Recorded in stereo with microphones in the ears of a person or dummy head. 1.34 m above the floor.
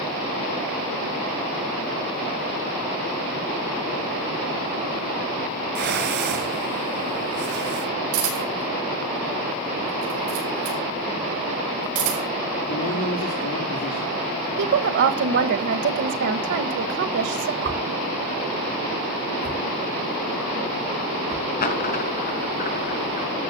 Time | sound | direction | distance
5.8 | a whoosh | 60° right (ahead or behind) | 3 m
8.1 | a camera shutter | 75° right (ahead or behind) | 5.5 m
12.7 | a man speaking | 65° left (ahead or behind) | 4 m
14.6 | a woman speaking | 60° right (ahead or behind) | 1.5 m
17.6 | a whoosh | 50° right (ahead or behind) | 6 m
21.6 | a dropped coin | 50° left (ahead or behind) | 1.9 m